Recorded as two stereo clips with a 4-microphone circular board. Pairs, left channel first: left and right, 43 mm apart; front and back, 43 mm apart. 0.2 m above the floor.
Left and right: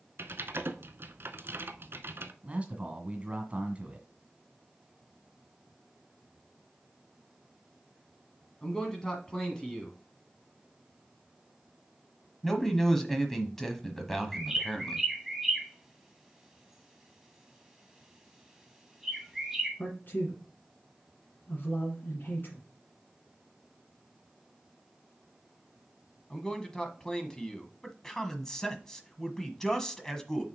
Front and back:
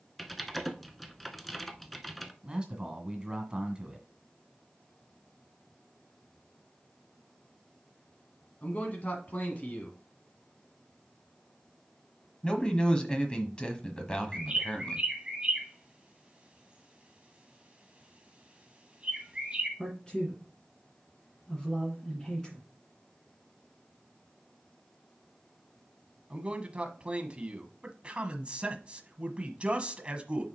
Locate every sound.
0.2 s typing on a keyboard: 85° right, 0.6 m
2.4 s a man speaking: 125° right, 1.8 m
8.6 s a man speaking: 25° left, 1.5 m
12.4 s a man speaking: 20° left, 1.1 m
14.3 s a bird: 170° right, 1.7 m
19.8 s a man speaking: 70° left, 2.5 m
26.3 s a man speaking: 145° left, 1.2 m
27.8 s a man speaking: 155° left, 1.1 m